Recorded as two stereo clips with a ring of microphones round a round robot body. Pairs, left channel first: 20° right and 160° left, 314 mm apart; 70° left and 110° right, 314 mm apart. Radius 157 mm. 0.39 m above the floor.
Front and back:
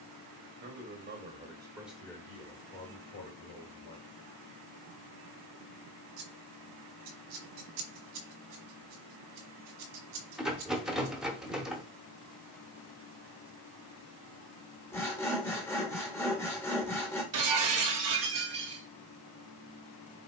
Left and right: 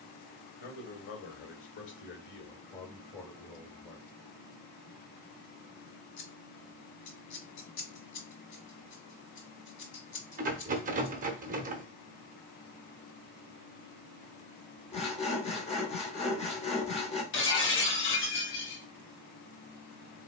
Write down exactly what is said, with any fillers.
Heaven and another had expressed the idea of cloudy particle light.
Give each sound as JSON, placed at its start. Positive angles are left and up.
{"t": 0.6, "sound": "a man speaking", "azimuth_deg": 110, "distance_m": 1.9}
{"t": 6.2, "sound": "scissors", "azimuth_deg": 120, "distance_m": 1.3}
{"t": 10.4, "sound": "a rattle", "azimuth_deg": -115, "distance_m": 0.7}
{"t": 14.9, "sound": "sawing", "azimuth_deg": 45, "distance_m": 1.2}
{"t": 17.3, "sound": "breaking glass", "azimuth_deg": 120, "distance_m": 1.5}